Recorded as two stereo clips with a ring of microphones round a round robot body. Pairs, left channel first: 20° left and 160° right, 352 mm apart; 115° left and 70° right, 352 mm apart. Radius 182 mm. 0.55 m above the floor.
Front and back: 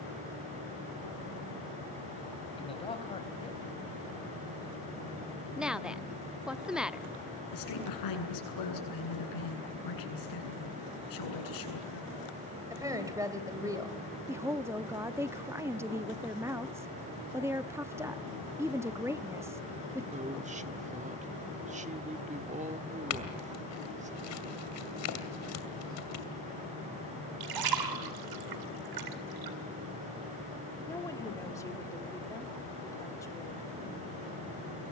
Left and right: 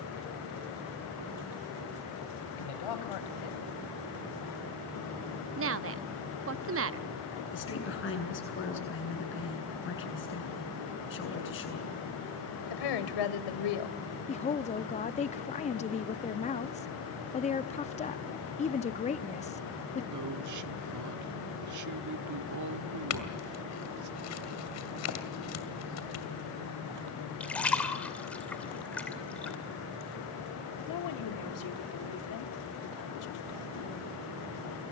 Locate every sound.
2.6 s a man speaking: 100° left, 3 m
5.5 s a woman speaking: 70° right, 0.7 m
7.5 s a woman speaking: 55° left, 8 m
12.7 s a woman speaking: 120° left, 2.5 m
14.3 s a woman speaking: 135° left, 0.7 m
20.1 s a woman speaking: 90° right, 1.2 m
23.1 s a clink: 65° left, 2.5 m
27.4 s a splash: 160° right, 2.5 m
30.9 s a woman speaking: 105° left, 1.8 m